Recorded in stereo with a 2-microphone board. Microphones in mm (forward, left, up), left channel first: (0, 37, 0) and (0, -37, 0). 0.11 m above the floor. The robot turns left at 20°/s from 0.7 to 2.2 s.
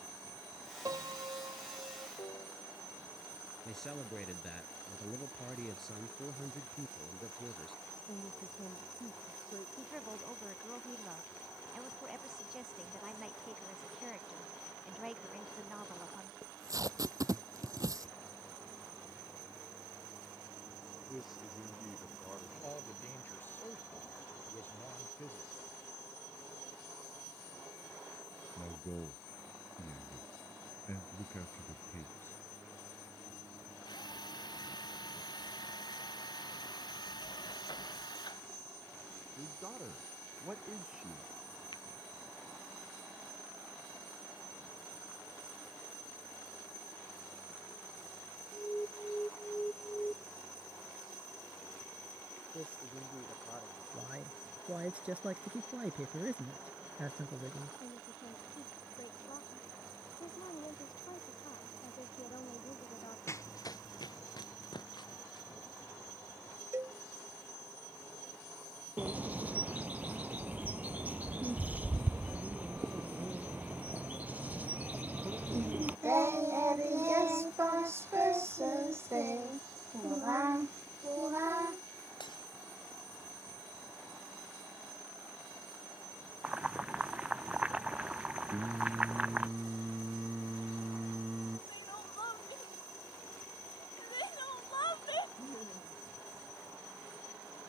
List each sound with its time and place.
0.8 s a piano: 50° right (ahead or behind); by 2.1 s 65° right (ahead or behind)
2.2 s a piano: 70° left (ahead or behind)
3.6 s a man speaking: 5° left (ahead or behind)
8.1 s a woman speaking: 55° left (ahead or behind)
9.8 s a woman speaking: 5° right (ahead or behind)
16.4 s tape being pulled: 50° right (ahead or behind)
21.1 s a man speaking: 5° right (ahead or behind)
22.6 s a man speaking: 25° left (ahead or behind)
28.6 s a man speaking: 30° left (ahead or behind)
33.9 s a drill: 70° left (ahead or behind)
39.4 s a man speaking: 10° right (ahead or behind)
41.7 s a finger snap: 85° left
48.5 s an alarm: 15° left (ahead or behind)
52.5 s a man speaking: 15° left (ahead or behind)
53.9 s a man speaking: 15° right (ahead or behind)
57.8 s a woman speaking: 65° left (ahead or behind)
63.3 s running footsteps: 35° left (ahead or behind); by 66.6 s 75° left (ahead or behind)
66.7 s a cowbell: 35° right (ahead or behind)
69.0 s a bird: 20° right (ahead or behind)
75.5 s singing: 35° right (ahead or behind)
82.2 s breaking glass: 85° left
86.4 s boiling: 15° right (ahead or behind)
88.5 s singing: 25° right (ahead or behind)
91.7 s crying: 75° left (ahead or behind)
95.4 s laughter: 65° left (ahead or behind)